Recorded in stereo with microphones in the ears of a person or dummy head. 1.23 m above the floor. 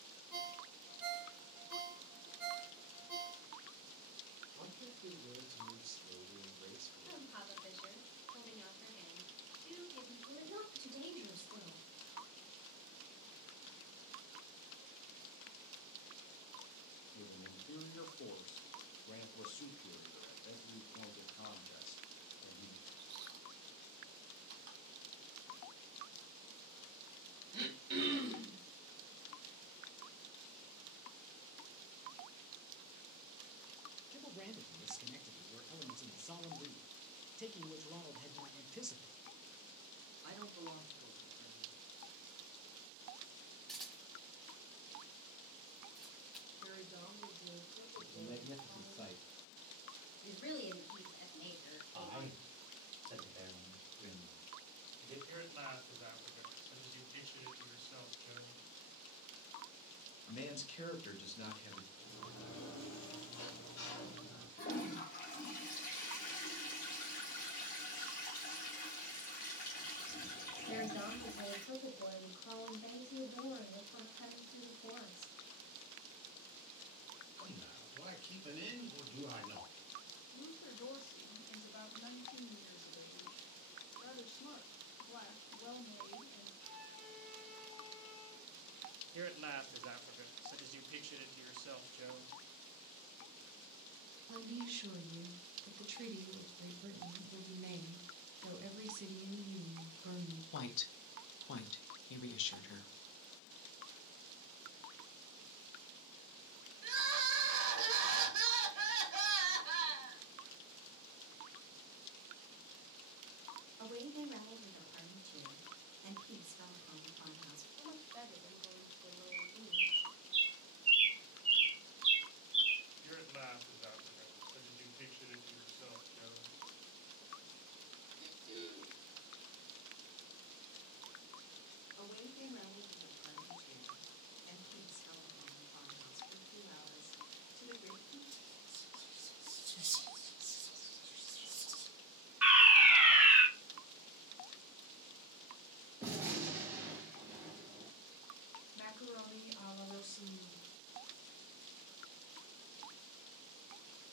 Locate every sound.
0.3 s a ringtone: 10° right (ahead or behind), 1.2 m
4.5 s a man speaking: 65° right (ahead or behind), 1.0 m
7.0 s a woman speaking: centre (ahead or behind), 1.6 m
10.3 s a woman speaking: 50° right (ahead or behind), 1.1 m
17.1 s a man speaking: 60° left (ahead or behind), 0.8 m
22.9 s a squeak: 50° right (ahead or behind), 0.8 m
27.5 s throat clearing: 30° right (ahead or behind), 1.5 m
34.1 s a man speaking: 5° right (ahead or behind), 0.5 m
40.2 s a man speaking: 60° right (ahead or behind), 0.8 m
43.7 s a camera shutter: 5° left (ahead or behind), 2.0 m
46.6 s a woman speaking: 35° right (ahead or behind), 1.3 m
48.0 s a man speaking: 20° left (ahead or behind), 0.9 m
50.2 s a woman speaking: 60° left (ahead or behind), 1.0 m
51.9 s a man speaking: 30° right (ahead or behind), 1.8 m
55.3 s a man speaking: 35° right (ahead or behind), 1.7 m
60.3 s a man speaking: 30° left (ahead or behind), 0.8 m
62.0 s a sliding door: 85° left, 1.1 m
64.6 s a toilet flushing: 40° left (ahead or behind), 1.4 m
70.7 s a woman speaking: 65° left (ahead or behind), 1.3 m
77.4 s a man speaking: 35° right (ahead or behind), 2.0 m
80.3 s a woman speaking: 90° left, 0.5 m
86.6 s a flute: centre (ahead or behind), 1.6 m
89.1 s a man speaking: 70° right (ahead or behind), 0.6 m
94.3 s a woman speaking: 55° right (ahead or behind), 1.2 m
100.5 s a woman speaking: 60° left (ahead or behind), 0.5 m
106.8 s crying: 75° right (ahead or behind), 1.0 m
113.8 s a woman speaking: 65° right (ahead or behind), 1.0 m
117.8 s a woman speaking: 10° right (ahead or behind), 0.6 m
119.3 s a bird: 30° right (ahead or behind), 0.7 m
123.0 s a man speaking: 10° right (ahead or behind), 1.6 m
128.2 s throat clearing: 25° right (ahead or behind), 0.6 m
132.0 s a woman speaking: 70° left (ahead or behind), 1.0 m
138.3 s whispering: 50° right (ahead or behind), 1.2 m
142.4 s a fire alarm: 5° right (ahead or behind), 0.8 m
146.0 s a gunshot: 15° right (ahead or behind), 0.7 m
148.8 s a woman speaking: 55° left (ahead or behind), 1.0 m